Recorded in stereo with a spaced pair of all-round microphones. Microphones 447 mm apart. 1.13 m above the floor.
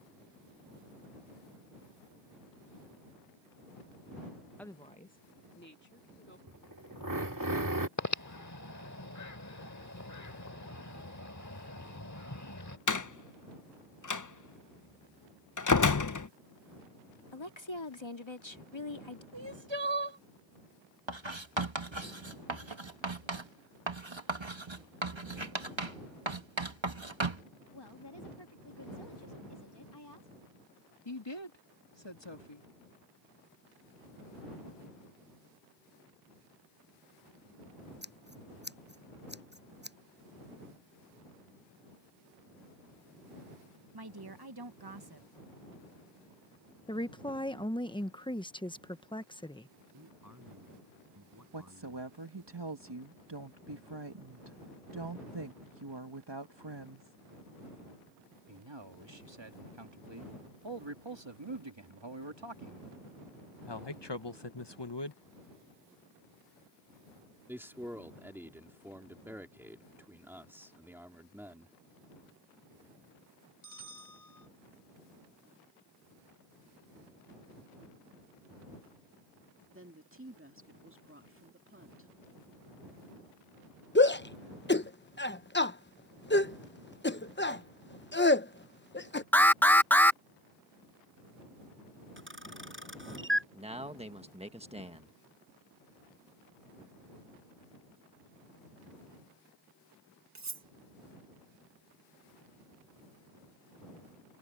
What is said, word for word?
Otherwise, nature can go. Alexei Alexandrovich, really, I... You stole! Well, that is a perfectly good syllogism, isn't it? I asked. He did, said Sophie. My dear, I don't gossip. The reply only increased his perplexity. Whatsoever he tells you, don't be frightened. Don't think you are without friends. We know, she said comfortably. Old Repulsive moved again while we were talking. I like trouble, said Miss Winwood. They swirled, eddied, and formed a barricade between us and the armored men. Then the tea basket was brought from the plant. Now they must make a stand.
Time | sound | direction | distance
4.6 | a woman speaking | 5° left (ahead or behind) | ?
6.5 | a drill | 45° right (ahead or behind) | ?
8.0 | breathing | 40° left (ahead or behind) | ?
12.9 | a door slam | 45° left (ahead or behind) | ?
17.3 | a woman speaking | 80° left | ?
19.3 | crying | 75° right (ahead or behind) | ?
21.1 | writing | 80° right | ?
27.7 | a woman speaking | 60° left (ahead or behind) | ?
31.1 | a woman speaking | 70° left (ahead or behind) | ?
38.0 | scissors | 20° right (ahead or behind) | ?
43.9 | a woman speaking | 55° right (ahead or behind) | ?
46.9 | a woman speaking | 10° left (ahead or behind) | ?
49.9 | a man speaking | 45° right (ahead or behind) | ?
51.5 | a woman speaking | 65° right (ahead or behind) | ?
58.5 | a man speaking | 75° right (ahead or behind) | ?
63.6 | a man speaking | 65° left (ahead or behind) | ?
67.5 | a man speaking | 5° right (ahead or behind) | ?
73.6 | a bell | 45° left (ahead or behind) | ?
79.7 | a woman speaking | 30° right (ahead or behind) | ?
84.0 | a shout | 25° left (ahead or behind) | ?
89.3 | an alarm | 5° left (ahead or behind) | ?
92.2 | a camera shutter | 25° right (ahead or behind) | ?
93.5 | a man speaking | 15° right (ahead or behind) | ?
100.3 | cutlery clinking | 40° right (ahead or behind) | ?